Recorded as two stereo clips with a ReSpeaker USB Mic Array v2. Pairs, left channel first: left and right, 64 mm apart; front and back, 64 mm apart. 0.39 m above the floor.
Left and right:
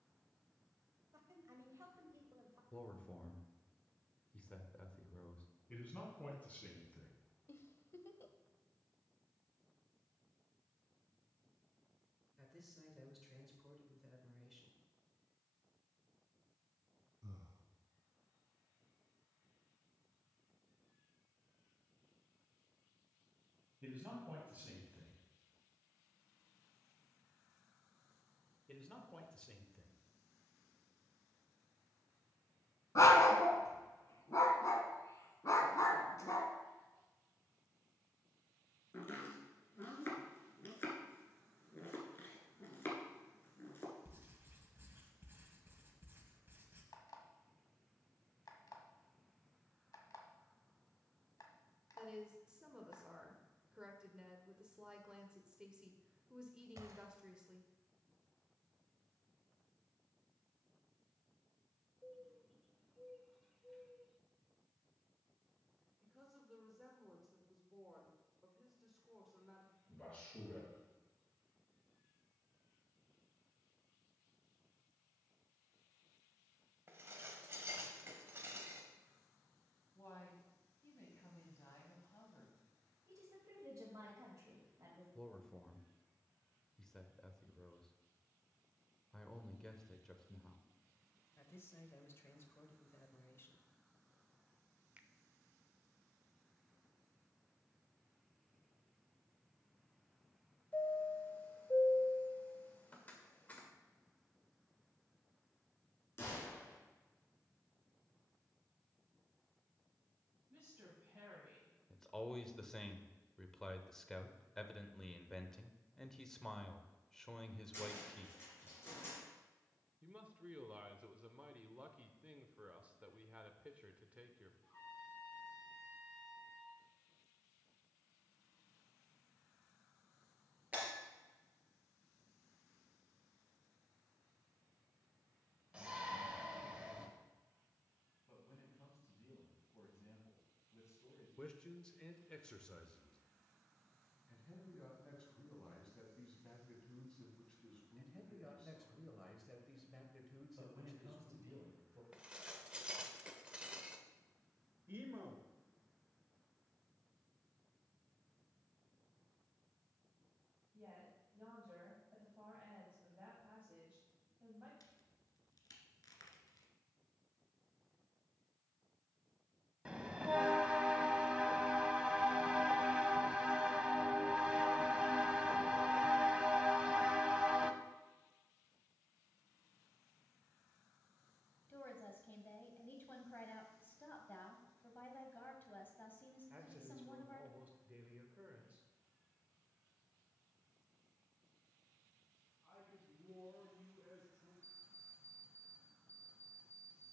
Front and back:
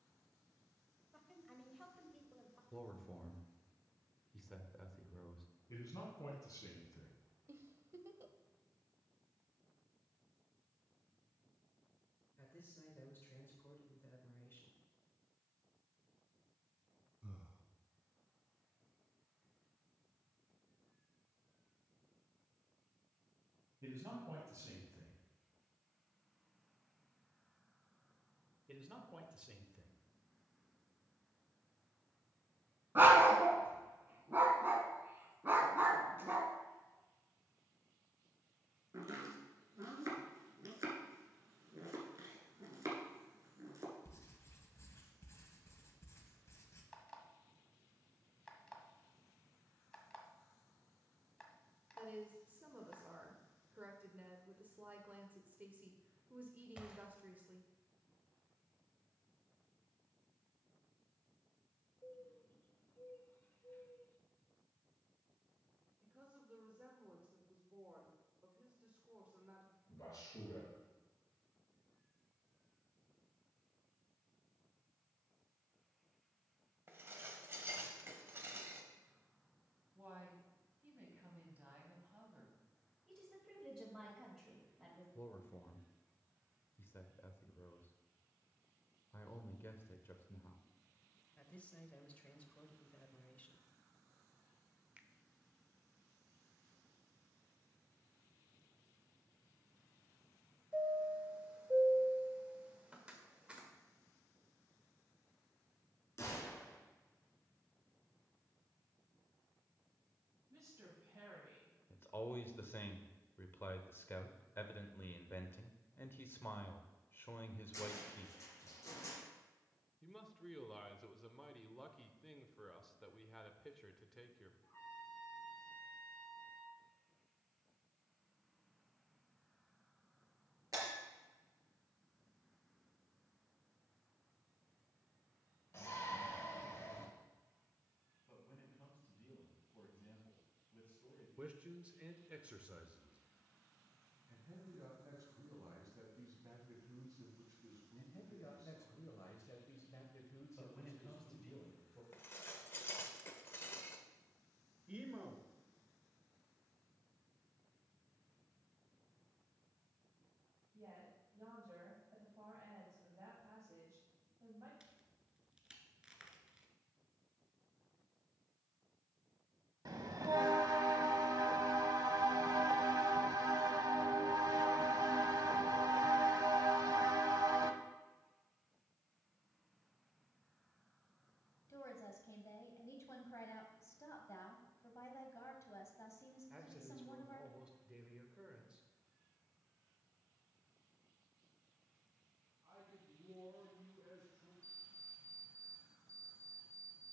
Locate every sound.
1.1 s a woman speaking: 85° right, 2.0 m; by 2.6 s 105° right, 1.5 m
2.7 s a man speaking: 80° left, 1.1 m
5.7 s a man speaking: 20° left, 3 m
7.5 s a giggle: 135° left, 0.7 m
12.4 s a man speaking: 5° right, 1.3 m
17.2 s breathing: 110° right, 1.1 m
23.8 s a man speaking: 150° right, 3 m
28.7 s a man speaking: 130° left, 1.2 m
33.0 s a dog barking: 125° left, 1.4 m
38.9 s chopping: 145° left, 2.0 m
44.0 s writing: 40° right, 1.4 m
46.9 s an alarm clock: 75° left, 1.5 m
52.0 s a woman speaking: 150° right, 1.1 m
56.8 s a gunshot: 105° right, 0.7 m
62.0 s a bird: 5° left, 1.1 m
66.0 s a woman speaking: 175° right, 1.4 m
69.9 s a man speaking: 25° left, 4.5 m
76.9 s dishes clattering: 135° right, 1.3 m
80.0 s a woman speaking: 120° left, 3 m
83.1 s a woman speaking: 105° right, 2.5 m
85.2 s a man speaking: 15° left, 1.0 m
91.4 s a man speaking: 60° left, 1.1 m
95.0 s a finger snap: 130° right, 0.6 m
100.7 s a chime: 125° left, 1.5 m
106.2 s a gunshot: 45° left, 3.5 m
110.5 s a woman speaking: 155° right, 2.5 m
111.9 s a man speaking: 15° left, 0.9 m
117.7 s a cupboard door: 40° left, 4 m
120.0 s a man speaking: 75° right, 0.8 m
124.6 s a trumpet: 50° left, 3.5 m
130.7 s breaking glass: 155° right, 4.5 m
135.7 s a shout: 25° right, 1.9 m
138.3 s a man speaking: 60° left, 3 m
141.4 s a man speaking: 145° left, 0.9 m
144.3 s a man speaking: 165° left, 3 m
148.0 s a man speaking: straight ahead, 2 m
150.6 s a man speaking: 80° right, 2.5 m
152.1 s dishes clattering: 25° right, 0.8 m
154.9 s a man speaking: 120° right, 1.3 m
160.7 s a woman speaking: 150° right, 2 m
164.8 s a crack: 105° left, 1.3 m
169.8 s a bell: 165° right, 0.7 m
181.7 s a woman speaking: 35° left, 1.8 m
186.5 s a man speaking: 120° right, 1.4 m
192.6 s a man speaking: 170° left, 3.5 m
194.6 s an alarm clock: 150° left, 1.8 m